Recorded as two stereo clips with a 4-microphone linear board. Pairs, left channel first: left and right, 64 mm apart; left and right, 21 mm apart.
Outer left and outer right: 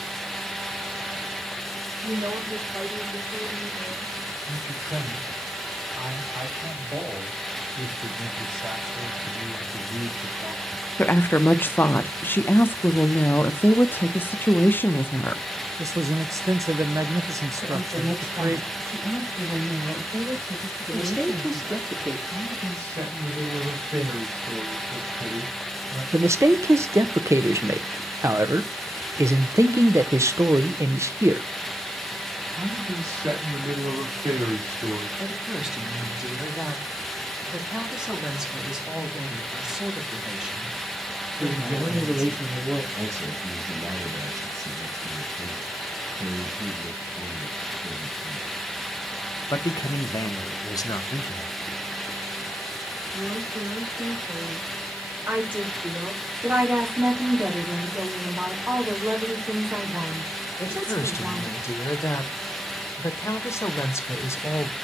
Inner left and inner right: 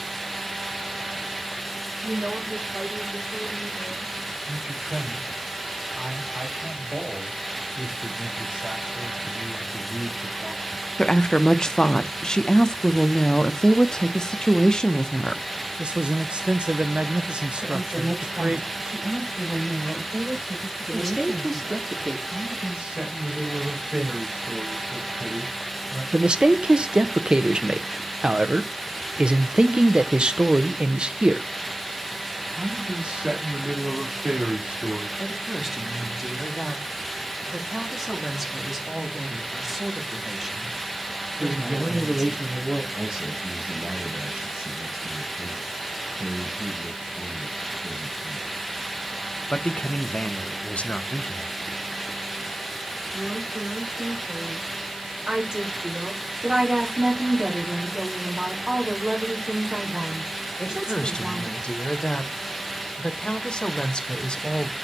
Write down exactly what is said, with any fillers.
You know if you're fighting before you know? You couldn't. I, I can't bowl if the drink is sacral to you to use the talk. So after much thought, she asked Little Nell if they would take a situation with her. This was an extensive and magnificent structure. That's great. She asked Little Nell if they would take a situation with her. The mistake is deprecated. The mistake his deprecators make, however, is in thinking that his story ends here. How did he set in the middle of a fairy story? At first, you mean, dear, that the Countess Olenska is already a sort of relation. The only relation in the world also is the light of that. But becoming vain was not interesting. No, no, no, I did feel that I'd ask nothing better than to go in about all the lovely things I wanted. At first, you know, dear, that the Countess Olenska is all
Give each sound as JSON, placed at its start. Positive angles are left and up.
{"t": 2.0, "sound": "a woman speaking", "side_deg": -80, "distance_m": 1.1}
{"t": 4.5, "sound": "a man speaking", "side_deg": -40, "distance_m": 6.0}
{"t": 11.0, "sound": "a woman speaking", "side_deg": 30, "distance_m": 0.6}
{"t": 15.8, "sound": "a man speaking", "side_deg": -55, "distance_m": 0.5}
{"t": 17.6, "sound": "a woman speaking", "side_deg": -55, "distance_m": 4.5}
{"t": 20.9, "sound": "a man speaking", "side_deg": 0, "distance_m": 2.0}
{"t": 22.3, "sound": "a man speaking", "side_deg": -60, "distance_m": 4.0}
{"t": 26.1, "sound": "a man speaking", "side_deg": -45, "distance_m": 0.8}
{"t": 32.5, "sound": "a man speaking", "side_deg": -55, "distance_m": 3.0}
{"t": 35.2, "sound": "a woman speaking", "side_deg": -10, "distance_m": 2.0}
{"t": 41.4, "sound": "a man speaking", "side_deg": -30, "distance_m": 3.0}
{"t": 42.9, "sound": "a man speaking", "side_deg": -55, "distance_m": 6.5}
{"t": 49.5, "sound": "a man speaking", "side_deg": 65, "distance_m": 0.6}
{"t": 53.1, "sound": "a woman speaking", "side_deg": -50, "distance_m": 4.5}
{"t": 55.3, "sound": "a woman speaking", "side_deg": -30, "distance_m": 3.0}
{"t": 60.6, "sound": "a woman speaking", "side_deg": 45, "distance_m": 0.9}